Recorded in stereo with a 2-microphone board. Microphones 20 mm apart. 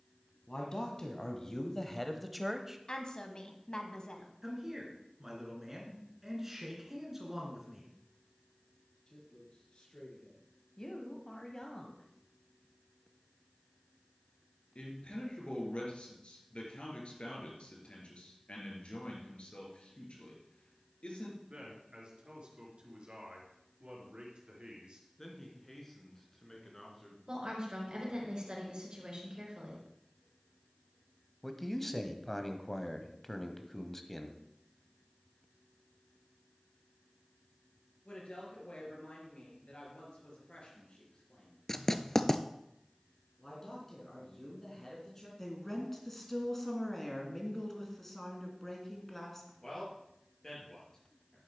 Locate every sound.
0.5 s a man speaking: 50° left (ahead or behind), 1.5 m; by 2.8 s 20° right (ahead or behind), 1.0 m
2.9 s a woman speaking: 45° left (ahead or behind), 1.4 m
4.4 s a man speaking: 25° right (ahead or behind), 3 m
9.1 s a man speaking: 60° left (ahead or behind), 3.5 m
10.8 s a woman speaking: 35° left (ahead or behind), 1.2 m
14.8 s a man speaking: 75° left (ahead or behind), 3.5 m
21.5 s a man speaking: 60° right (ahead or behind), 3.5 m
25.2 s a man speaking: 15° left (ahead or behind), 3 m
27.3 s a woman speaking: 50° right (ahead or behind), 4 m
31.4 s a man speaking: 5° left (ahead or behind), 1.1 m
38.0 s a woman speaking: 75° left (ahead or behind), 4.5 m
41.7 s writing: 25° left (ahead or behind), 0.6 m
43.4 s a man speaking: 20° left (ahead or behind), 3.5 m
45.4 s a woman speaking: 15° left (ahead or behind), 2.5 m
49.6 s a man speaking: 20° left (ahead or behind), 5.5 m